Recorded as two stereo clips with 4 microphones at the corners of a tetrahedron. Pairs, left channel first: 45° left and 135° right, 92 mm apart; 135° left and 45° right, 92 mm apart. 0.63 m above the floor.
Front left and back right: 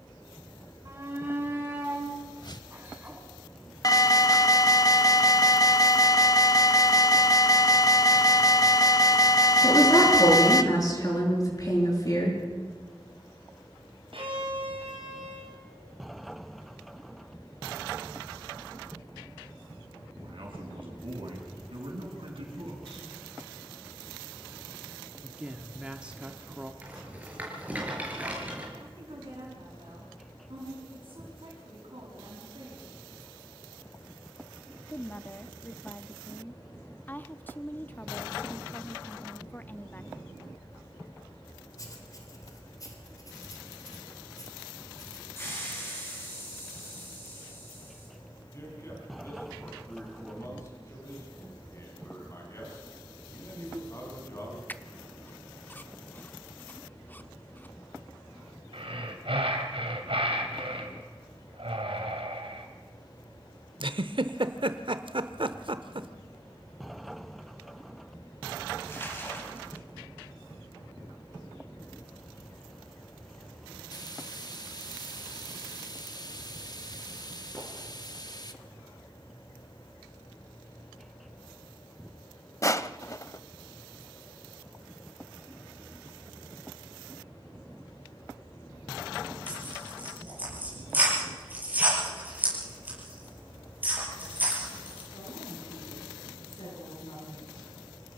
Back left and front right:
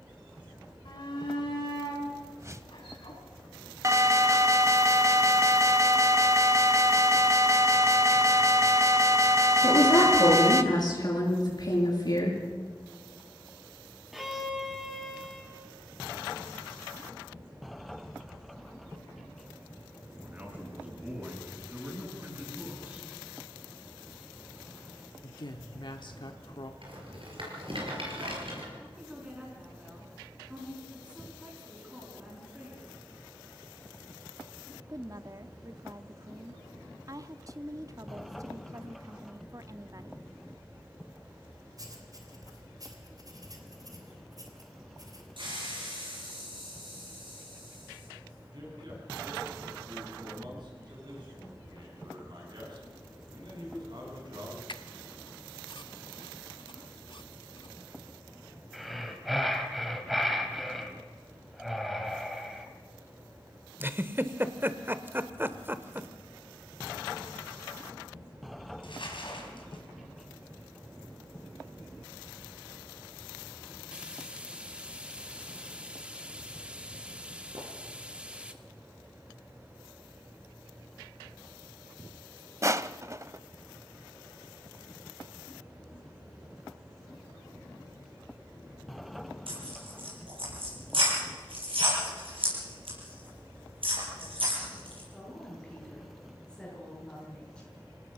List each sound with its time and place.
0.8 s a shout: 165° left, 7.5 m; by 3.2 s 150° left, 7 m
2.4 s a whoosh: 10° left, 0.8 m
3.8 s an alarm: 5° left, 1.1 m
9.6 s a woman speaking: 90° left, 7 m
14.1 s a violin: 130° right, 4.5 m
20.2 s a man speaking: 115° right, 6 m
25.2 s a woman speaking: 150° left, 1.1 m
26.8 s a rattle: 60° right, 6 m
28.8 s a woman speaking: 120° right, 6 m
34.9 s a woman speaking: 15° right, 0.7 m
41.8 s writing: straight ahead, 3 m
45.4 s a hiss: 15° right, 8.5 m
48.5 s a man speaking: 10° right, 7 m
54.7 s a squeak: 115° left, 0.8 m
58.7 s breathing: 135° right, 2.5 m
63.8 s a giggle: 110° right, 0.9 m
68.8 s crumpling: 110° left, 3.5 m
73.9 s frying: 30° left, 1.2 m
77.5 s a splash: 25° right, 7.5 m
82.6 s crushing: 5° left, 0.6 m
89.5 s tearing paper: 65° right, 8 m
95.1 s a woman speaking: 55° left, 9 m